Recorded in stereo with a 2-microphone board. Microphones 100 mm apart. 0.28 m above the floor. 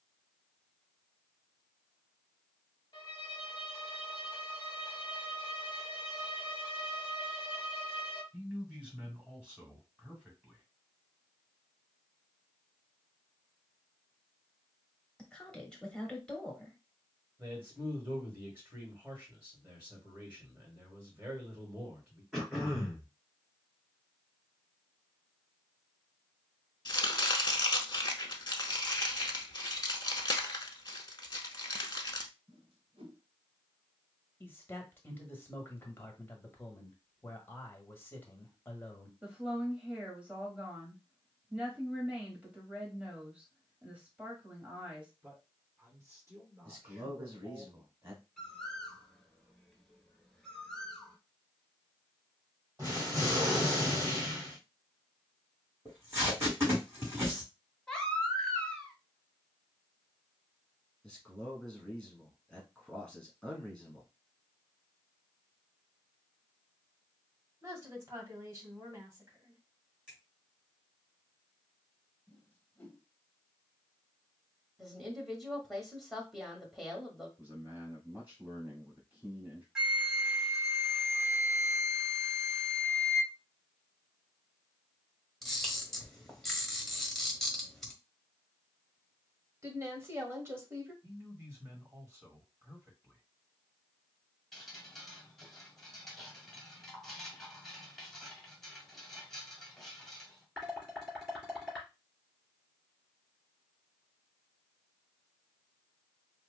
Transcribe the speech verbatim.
He knew these men also perfectly. A cottage without a door. They had smoothed over the extreme harshness of their separation, and there was very little more to be told. He stepped into the smoking compartment of the Pullman, where I was sitting alone. The flowing hair was all gone. Nothing remained but the red nose and the sparkling eyes. But I'm still not This globe sure is reasonable. All... That This globe is reasonable. That cross is unreasonable. Most of its population were massacred. Does an individual place himself beyond the pale of the... was a man of much learning with a keen interest. Did Nancy Ellen just leave her? He knew these men also perfectly.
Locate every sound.
2.9 s a violin: 50° left (ahead or behind), 0.7 m
8.3 s a man speaking: 10° right (ahead or behind), 2.5 m
15.2 s a woman speaking: 10° left (ahead or behind), 1.4 m
17.4 s a man speaking: 20° right (ahead or behind), 1.5 m
22.3 s throat clearing: centre (ahead or behind), 3.5 m
26.9 s chopping: 45° left (ahead or behind), 0.7 m
32.5 s a whoosh: 75° right (ahead or behind), 0.9 m
34.4 s a man speaking: 25° left (ahead or behind), 1.1 m
39.2 s a woman speaking: 15° right (ahead or behind), 1.2 m
45.2 s a man speaking: 25° right (ahead or behind), 3.5 m
46.6 s a man speaking: 25° right (ahead or behind), 1.6 m
48.4 s a bird: 5° left (ahead or behind), 0.9 m
52.8 s an explosion: 25° right (ahead or behind), 2.5 m
55.9 s tape being pulled: 25° right (ahead or behind), 3 m
57.9 s a baby crying: 10° left (ahead or behind), 0.9 m
61.0 s a man speaking: 5° left (ahead or behind), 2 m
67.6 s a woman speaking: 25° right (ahead or behind), 2 m
70.1 s a finger snap: 10° right (ahead or behind), 3 m
72.3 s a whoosh: 15° left (ahead or behind), 0.9 m
74.8 s a woman speaking: centre (ahead or behind), 1.1 m
77.4 s a man speaking: 20° right (ahead or behind), 1.7 m
79.8 s a flute: 10° right (ahead or behind), 1.5 m
85.4 s a camera shutter: 5° left (ahead or behind), 1.3 m
89.6 s a woman speaking: 30° right (ahead or behind), 1.1 m
91.0 s a man speaking: 30° right (ahead or behind), 1.5 m
94.5 s dripping: 5° left (ahead or behind), 1.4 m
100.6 s dishes clattering: 5° right (ahead or behind), 3 m